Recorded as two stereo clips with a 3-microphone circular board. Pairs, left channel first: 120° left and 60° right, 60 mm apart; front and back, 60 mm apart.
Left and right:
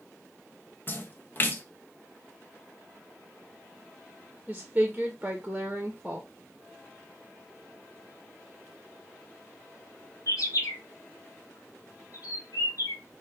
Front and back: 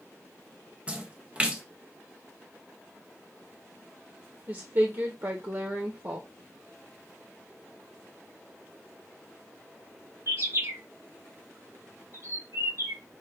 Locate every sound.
0.9 s a splash: 125° left, 0.6 m
4.5 s a woman speaking: 135° right, 0.7 m
10.3 s a bird: 140° left, 0.8 m